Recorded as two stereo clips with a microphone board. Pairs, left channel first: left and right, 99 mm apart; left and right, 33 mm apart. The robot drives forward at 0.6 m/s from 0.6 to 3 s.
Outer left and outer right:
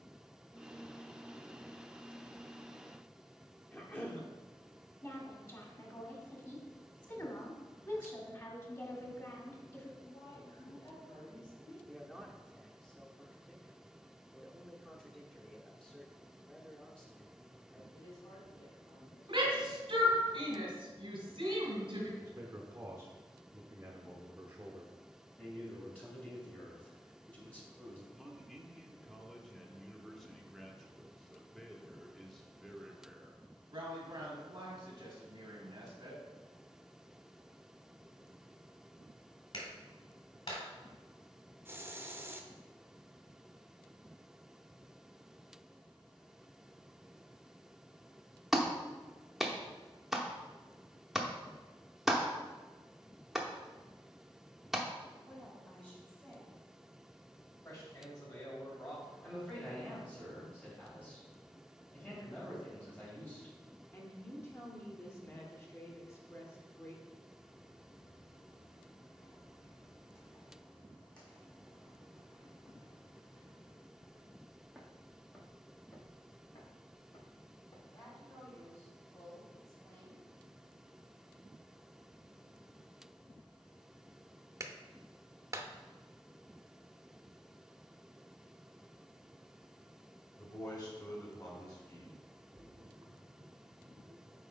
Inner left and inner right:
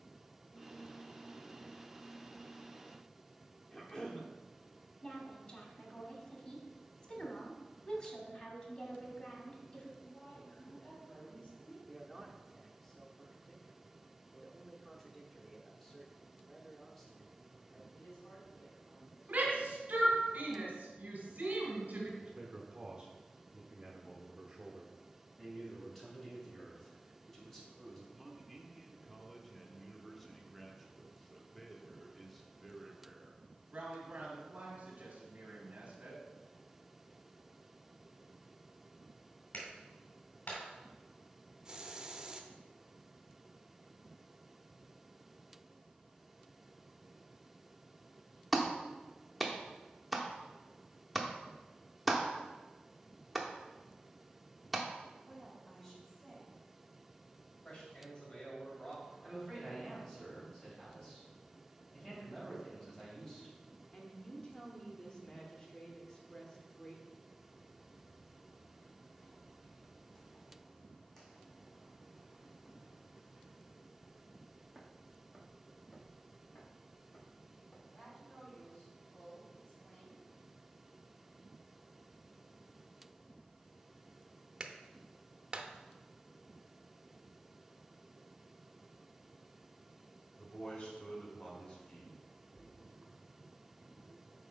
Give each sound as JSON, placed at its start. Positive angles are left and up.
{"t": 3.7, "sound": "a cough", "side_deg": 20, "distance_m": 1.1}
{"t": 5.0, "sound": "a woman speaking", "side_deg": 30, "distance_m": 1.4}
{"t": 10.0, "sound": "a woman speaking", "side_deg": 55, "distance_m": 1.9}
{"t": 11.9, "sound": "a man speaking", "side_deg": 5, "distance_m": 1.1}
{"t": 17.9, "sound": "a woman speaking", "side_deg": 45, "distance_m": 2.0}
{"t": 19.3, "sound": "a shout", "side_deg": -60, "distance_m": 2.0}
{"t": 22.2, "sound": "a man speaking", "side_deg": -30, "distance_m": 0.9}
{"t": 25.4, "sound": "a man speaking", "side_deg": 15, "distance_m": 2.0}
{"t": 28.1, "sound": "a man speaking", "side_deg": 5, "distance_m": 0.9}
{"t": 33.7, "sound": "a woman speaking", "side_deg": -45, "distance_m": 1.3}
{"t": 39.5, "sound": "a clap", "side_deg": 70, "distance_m": 1.9}
{"t": 41.6, "sound": "a hiss", "side_deg": -25, "distance_m": 0.6}
{"t": 48.5, "sound": "a clap", "side_deg": 0, "distance_m": 0.8}
{"t": 55.1, "sound": "a woman speaking", "side_deg": 15, "distance_m": 2.5}
{"t": 57.6, "sound": "a man speaking", "side_deg": 35, "distance_m": 2.5}
{"t": 59.2, "sound": "a man speaking", "side_deg": 15, "distance_m": 3.0}
{"t": 63.9, "sound": "a woman speaking", "side_deg": 25, "distance_m": 1.0}
{"t": 67.2, "sound": "footsteps", "side_deg": 65, "distance_m": 1.6}
{"t": 73.9, "sound": "footsteps", "side_deg": -35, "distance_m": 1.9}
{"t": 77.9, "sound": "a woman speaking", "side_deg": 30, "distance_m": 3.0}
{"t": 84.6, "sound": "a clap", "side_deg": -30, "distance_m": 0.5}
{"t": 90.4, "sound": "a man speaking", "side_deg": 40, "distance_m": 2.5}
{"t": 92.5, "sound": "a splash", "side_deg": -45, "distance_m": 0.6}